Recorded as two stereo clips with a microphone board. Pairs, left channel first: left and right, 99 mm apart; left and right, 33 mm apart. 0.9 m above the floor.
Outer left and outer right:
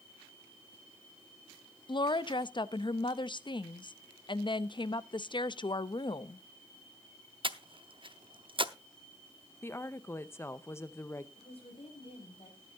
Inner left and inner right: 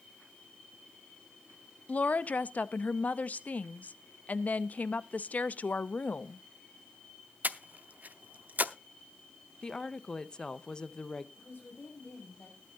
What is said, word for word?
Flora dressed up in her mother's things and then came up the stairs to our room. The article itself was of the reg-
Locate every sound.
1.9 s a woman speaking: 50° left (ahead or behind), 0.6 m
7.4 s breathing: 60° right (ahead or behind), 0.7 m
9.6 s a woman speaking: 25° left (ahead or behind), 0.8 m
11.3 s a woman speaking: 80° left, 6.5 m